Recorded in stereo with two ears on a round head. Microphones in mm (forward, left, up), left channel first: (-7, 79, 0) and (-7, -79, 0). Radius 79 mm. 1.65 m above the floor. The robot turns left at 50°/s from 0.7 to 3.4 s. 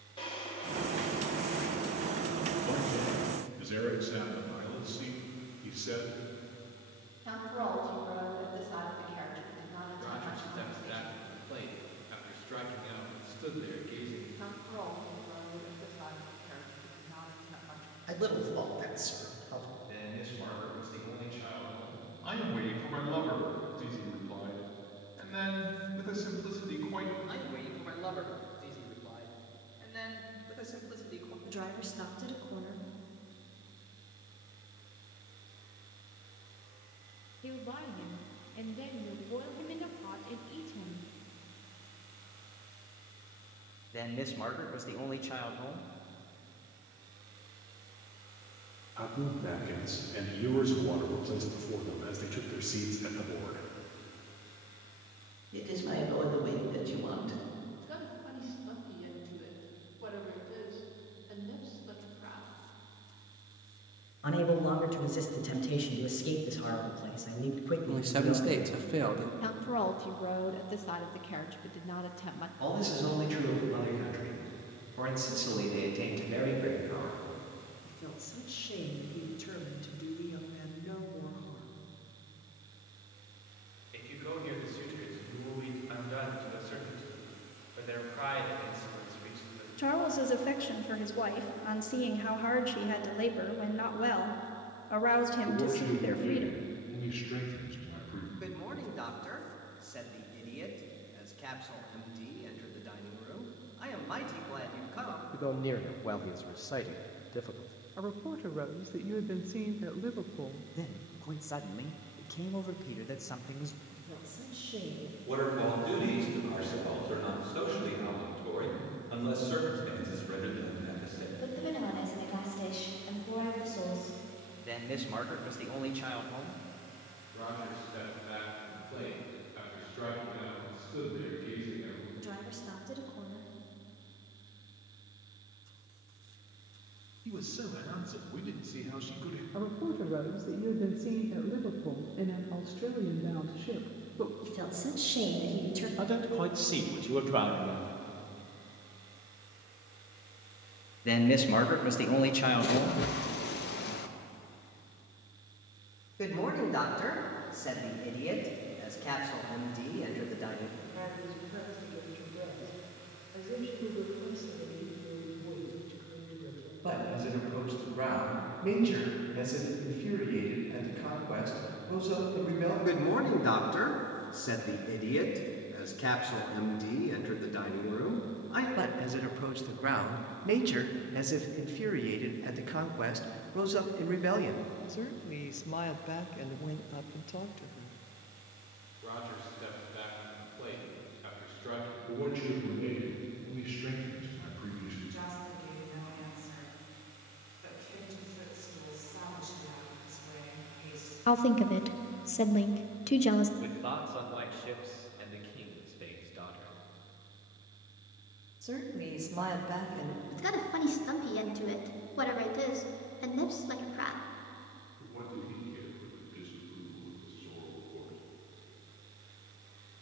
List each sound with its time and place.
0.2 s a drawer: 140° left, 1.5 m; by 1.7 s 90° left, 1.5 m
2.6 s a man speaking: 50° right, 3 m; by 6.2 s 85° right, 3 m
7.2 s a woman speaking: 30° right (ahead or behind), 4.5 m
10.0 s a man speaking: 75° right (ahead or behind), 3 m
14.4 s a woman speaking: 15° right (ahead or behind), 2 m
18.1 s a man speaking: 80° right, 2.5 m
19.9 s a man speaking: 75° right (ahead or behind), 3.5 m
22.2 s a man speaking: centre (ahead or behind), 3 m
27.3 s a man speaking: centre (ahead or behind), 3 m
31.4 s a woman speaking: 75° right (ahead or behind), 2 m
37.4 s a woman speaking: 35° left (ahead or behind), 1.2 m
43.9 s a man speaking: 15° left (ahead or behind), 1.1 m
49.0 s a man speaking: 20° right (ahead or behind), 1.6 m
55.5 s a man speaking: 80° right, 3.5 m
57.7 s a woman speaking: 80° right, 4 m
64.2 s a man speaking: 70° left (ahead or behind), 1.4 m
67.9 s a man speaking: 30° right (ahead or behind), 0.9 m
69.4 s a woman speaking: 35° left (ahead or behind), 0.6 m
72.6 s a man speaking: 85° right, 3 m
77.8 s a woman speaking: 55° left (ahead or behind), 1.4 m
83.9 s a man speaking: 65° right (ahead or behind), 3.5 m
89.8 s a woman speaking: 50° left (ahead or behind), 0.9 m
95.5 s a man speaking: 40° left (ahead or behind), 3 m
98.4 s a man speaking: 5° right (ahead or behind), 1.9 m
105.3 s a man speaking: 20° left (ahead or behind), 0.6 m
108.0 s a woman speaking: 10° right (ahead or behind), 0.6 m
110.8 s a man speaking: 20° left (ahead or behind), 0.7 m
113.9 s a woman speaking: 45° right (ahead or behind), 1.7 m
115.3 s a man speaking: 40° right (ahead or behind), 5 m
121.4 s a woman speaking: 35° left (ahead or behind), 2.5 m
124.7 s a man speaking: 10° right (ahead or behind), 1.4 m
127.3 s a man speaking: 85° right, 5.5 m
132.2 s a woman speaking: 20° right (ahead or behind), 1.5 m
137.2 s a man speaking: 35° right (ahead or behind), 1.6 m
139.5 s a woman speaking: 30° right (ahead or behind), 0.9 m
144.4 s a woman speaking: 55° right (ahead or behind), 2.5 m
146.0 s a man speaking: 25° right (ahead or behind), 1.4 m
151.1 s a man speaking: 50° left (ahead or behind), 0.8 m
152.6 s a splash: 60° left (ahead or behind), 0.6 m
156.2 s a man speaking: 15° left (ahead or behind), 2 m
160.8 s a woman speaking: 50° right (ahead or behind), 2.5 m
166.8 s a man speaking: 55° right (ahead or behind), 3 m
172.8 s a man speaking: 85° left, 1.0 m
178.8 s a man speaking: 65° right (ahead or behind), 1.0 m
184.9 s a woman speaking: 45° left (ahead or behind), 0.6 m
189.0 s a man speaking: 40° right (ahead or behind), 5 m
192.1 s a man speaking: 85° right, 4.5 m
195.1 s a woman speaking: 85° right, 5.5 m
201.3 s a woman speaking: 40° left (ahead or behind), 0.6 m
203.6 s a man speaking: 35° right (ahead or behind), 1.6 m
208.6 s a woman speaking: 20° right (ahead or behind), 1.6 m
210.3 s a woman speaking: 65° left (ahead or behind), 1.1 m
215.0 s a man speaking: 65° right (ahead or behind), 5.5 m